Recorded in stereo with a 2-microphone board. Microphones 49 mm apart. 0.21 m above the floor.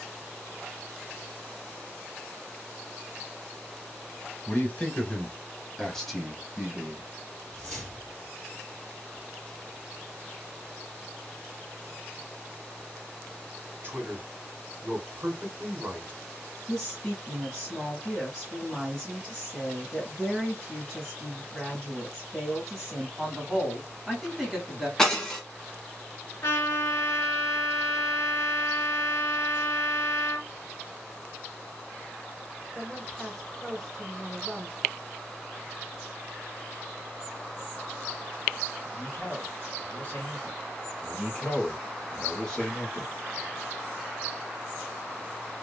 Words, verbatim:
What do you think of him? Asked he eagerly. Twitter, you're perfectly right. His speaking of small gifts reminds me to say that very few Tuskegee graduates fail to send. On the whole, I think they get the best. Someone passed close to me in a run. You coward, I will say nothing. You coward, I will say nothing.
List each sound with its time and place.
4.5 s a man speaking: 35° left (ahead or behind), 1.3 m; by 7.0 s 15° right (ahead or behind), 1.2 m
7.5 s a whoosh: 15° left (ahead or behind), 2 m
13.8 s a man speaking: 40° right (ahead or behind), 2.0 m
16.7 s a woman speaking: 10° left (ahead or behind), 1.7 m
23.2 s a man speaking: 5° right (ahead or behind), 1.8 m
25.0 s breaking glass: 10° left (ahead or behind), 1.4 m
26.4 s a trumpet: 50° left (ahead or behind), 2.5 m
32.8 s a woman speaking: 20° left (ahead or behind), 2.5 m
38.9 s a man speaking: 25° left (ahead or behind), 2 m
41.0 s a man speaking: 15° left (ahead or behind), 1.8 m